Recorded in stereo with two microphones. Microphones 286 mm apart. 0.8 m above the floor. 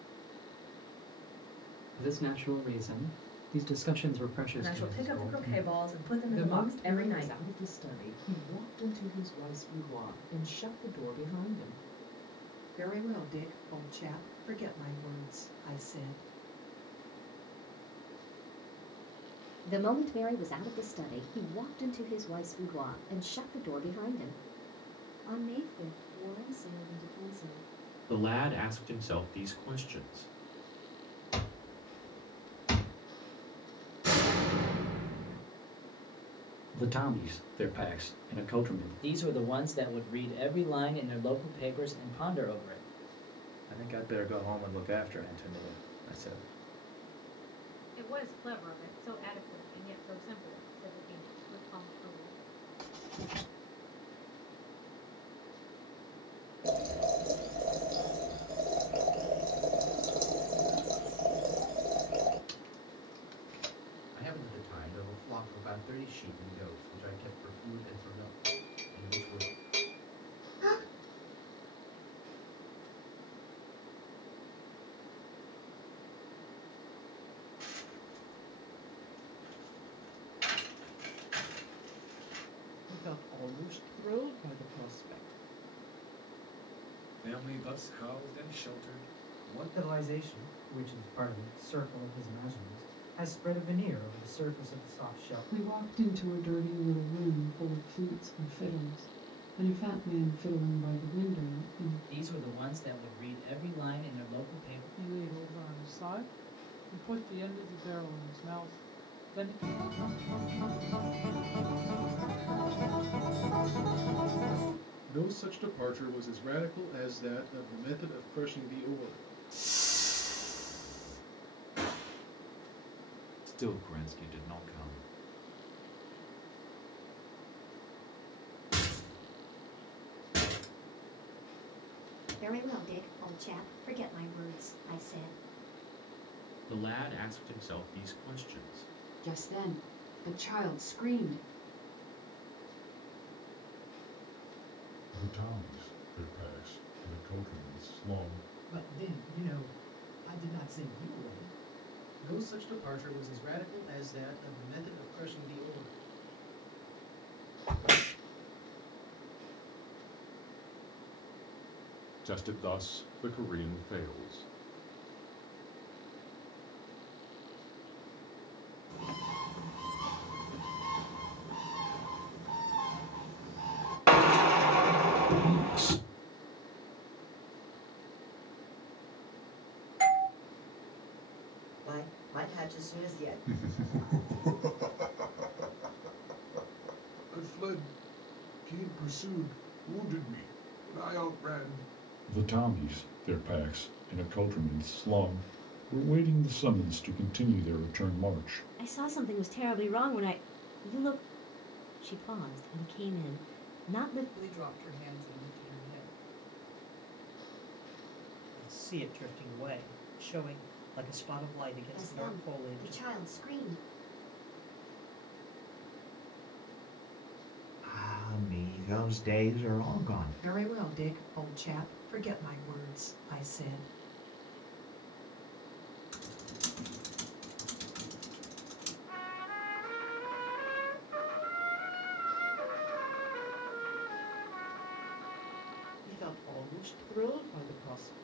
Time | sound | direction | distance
2.0 | a man speaking | 65° right (ahead or behind) | 1.3 m
4.6 | a woman speaking | 40° right (ahead or behind) | 1.7 m
6.3 | a woman speaking | 35° left (ahead or behind) | 0.7 m
12.8 | a woman speaking | 50° right (ahead or behind) | 1.2 m
19.6 | a woman speaking | 20° left (ahead or behind) | 0.6 m
25.3 | a woman speaking | 50° right (ahead or behind) | 1.1 m
28.1 | a man speaking | 50° right (ahead or behind) | 1.3 m
31.3 | an alarm clock | 15° left (ahead or behind) | 0.8 m
34.0 | a door slam | 55° right (ahead or behind) | 1.3 m
36.7 | a man speaking | 5° left (ahead or behind) | 0.8 m
39.0 | a man speaking | 20° left (ahead or behind) | 0.7 m
43.7 | a man speaking | 35° right (ahead or behind) | 0.6 m
48.0 | a woman speaking | 10° left (ahead or behind) | 0.8 m
52.8 | writing | 25° right (ahead or behind) | 1.0 m
56.6 | boiling | 30° right (ahead or behind) | 0.5 m
62.5 | tape being pulled | 45° right (ahead or behind) | 0.8 m
64.1 | a man speaking | 60° right (ahead or behind) | 1.5 m
68.4 | a bell | 25° right (ahead or behind) | 1.1 m
70.6 | a gasp | 45° right (ahead or behind) | 1.4 m
77.6 | dishes clattering | 45° right (ahead or behind) | 1.5 m
82.9 | a woman speaking | 35° right (ahead or behind) | 0.6 m
87.2 | a man speaking | 40° right (ahead or behind) | 1.3 m
89.8 | a man speaking | 50° right (ahead or behind) | 1.6 m
95.5 | a woman speaking | 10° right (ahead or behind) | 0.8 m
102.1 | a man speaking | 50° right (ahead or behind) | 1.6 m
105.0 | a woman speaking | 15° right (ahead or behind) | 0.5 m
109.6 | a guitar | 5° right (ahead or behind) | 1.0 m
115.1 | a man speaking | 30° right (ahead or behind) | 0.8 m
119.5 | a whoosh | 15° left (ahead or behind) | 1.1 m
121.8 | a gunshot | 40° right (ahead or behind) | 1.1 m
123.5 | a man speaking | 5° left (ahead or behind) | 0.6 m
128.7 | a rattle | 45° right (ahead or behind) | 1.0 m
132.4 | a woman speaking | 25° right (ahead or behind) | 1.2 m
136.7 | a man speaking | 50° left (ahead or behind) | 0.7 m
139.2 | a woman speaking | 40° right (ahead or behind) | 1.7 m
145.1 | a man speaking | 50° right (ahead or behind) | 1.7 m
148.7 | a man speaking | 45° right (ahead or behind) | 1.8 m
152.2 | a man speaking | 65° right (ahead or behind) | 1.4 m
157.7 | a crack | 25° right (ahead or behind) | 0.5 m
162.2 | a man speaking | 15° left (ahead or behind) | 0.5 m
168.9 | a bird | 60° right (ahead or behind) | 0.8 m
174.1 | a drill | 70° right (ahead or behind) | 0.8 m
180.0 | a doorbell | 45° right (ahead or behind) | 1.4 m
181.8 | a man speaking | 50° right (ahead or behind) | 1.6 m
183.5 | laughter | 40° right (ahead or behind) | 0.6 m
187.3 | a man speaking | 10° right (ahead or behind) | 0.9 m
192.3 | a man speaking | 30° right (ahead or behind) | 0.7 m
198.8 | a woman speaking | 25° left (ahead or behind) | 0.5 m
204.3 | a woman speaking | 55° right (ahead or behind) | 1.5 m
208.6 | a man speaking | 30° right (ahead or behind) | 0.6 m
211.9 | a woman speaking | 50° right (ahead or behind) | 1.6 m
217.8 | a man speaking | 35° left (ahead or behind) | 0.8 m
220.4 | a woman speaking | 50° right (ahead or behind) | 1.7 m
226.1 | typing on a keyboard | 65° right (ahead or behind) | 1.2 m
229.1 | a trumpet | 65° right (ahead or behind) | 1.0 m
236.1 | a woman speaking | 30° left (ahead or behind) | 0.8 m